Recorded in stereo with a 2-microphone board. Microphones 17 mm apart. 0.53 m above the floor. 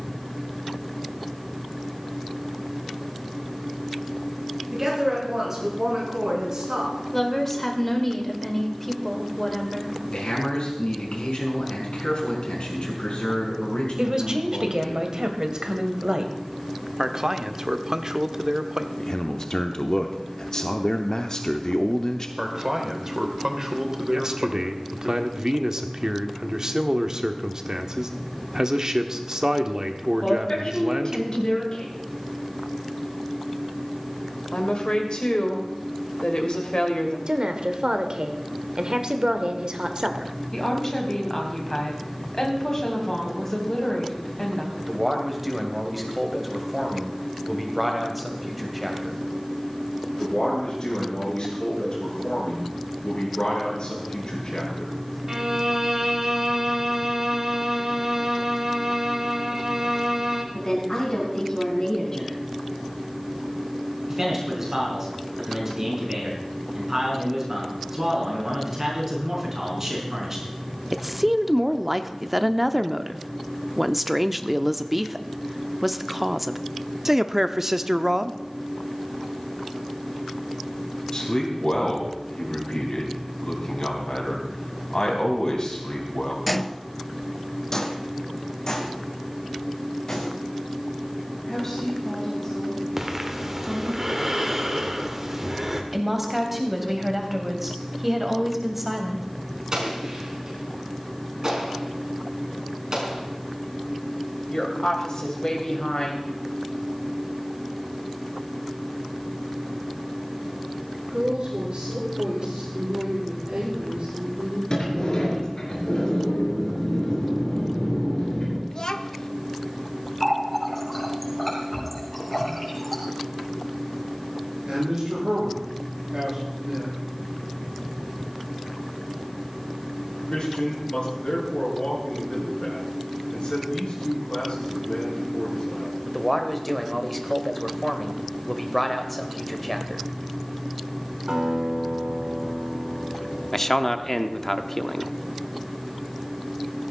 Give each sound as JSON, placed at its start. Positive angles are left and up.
{"t": 4.7, "sound": "a woman speaking", "side_deg": -25, "distance_m": 8.0}
{"t": 7.1, "sound": "a woman speaking", "side_deg": 15, "distance_m": 2.5}
{"t": 10.1, "sound": "a man speaking", "side_deg": 75, "distance_m": 5.5}
{"t": 14.0, "sound": "a woman speaking", "side_deg": -45, "distance_m": 2.0}
{"t": 17.0, "sound": "a man speaking", "side_deg": -35, "distance_m": 1.0}
{"t": 19.0, "sound": "a man speaking", "side_deg": 40, "distance_m": 0.8}
{"t": 22.4, "sound": "a man speaking", "side_deg": -30, "distance_m": 2.5}
{"t": 24.1, "sound": "a man speaking", "side_deg": -40, "distance_m": 1.3}
{"t": 30.2, "sound": "a woman speaking", "side_deg": 50, "distance_m": 7.0}
{"t": 34.5, "sound": "a woman speaking", "side_deg": 60, "distance_m": 2.5}
{"t": 37.3, "sound": "a woman speaking", "side_deg": -60, "distance_m": 1.5}
{"t": 40.5, "sound": "a woman speaking", "side_deg": 25, "distance_m": 4.0}
{"t": 44.8, "sound": "a man speaking", "side_deg": -5, "distance_m": 3.0}
{"t": 50.1, "sound": "a man speaking", "side_deg": 55, "distance_m": 7.5}
{"t": 55.3, "sound": "a violin", "side_deg": -30, "distance_m": 1.7}
{"t": 60.5, "sound": "a woman speaking", "side_deg": 40, "distance_m": 3.5}
{"t": 64.1, "sound": "a man speaking", "side_deg": -25, "distance_m": 4.5}
{"t": 70.9, "sound": "a woman speaking", "side_deg": -10, "distance_m": 0.7}
{"t": 77.0, "sound": "a man speaking", "side_deg": -25, "distance_m": 0.7}
{"t": 81.1, "sound": "a man speaking", "side_deg": 55, "distance_m": 4.5}
{"t": 86.5, "sound": "footsteps", "side_deg": 5, "distance_m": 0.6}
{"t": 91.4, "sound": "a woman speaking", "side_deg": 30, "distance_m": 4.5}
{"t": 93.0, "sound": "breathing", "side_deg": -25, "distance_m": 1.8}
{"t": 95.9, "sound": "a woman speaking", "side_deg": -10, "distance_m": 3.0}
{"t": 99.7, "sound": "an explosion", "side_deg": -40, "distance_m": 5.0}
{"t": 104.5, "sound": "a woman speaking", "side_deg": 45, "distance_m": 3.0}
{"t": 111.1, "sound": "a woman speaking", "side_deg": -75, "distance_m": 9.0}
{"t": 114.7, "sound": "a sliding door", "side_deg": 45, "distance_m": 6.0}
{"t": 118.7, "sound": "a child speaking", "side_deg": 40, "distance_m": 0.9}
{"t": 120.2, "sound": "a running tap", "side_deg": 5, "distance_m": 5.5}
{"t": 124.7, "sound": "a man speaking", "side_deg": -40, "distance_m": 9.5}
{"t": 130.2, "sound": "a man speaking", "side_deg": 60, "distance_m": 7.5}
{"t": 136.1, "sound": "a man speaking", "side_deg": 5, "distance_m": 1.8}
{"t": 141.3, "sound": "a guitar", "side_deg": -65, "distance_m": 4.5}
{"t": 143.5, "sound": "a man speaking", "side_deg": 20, "distance_m": 0.8}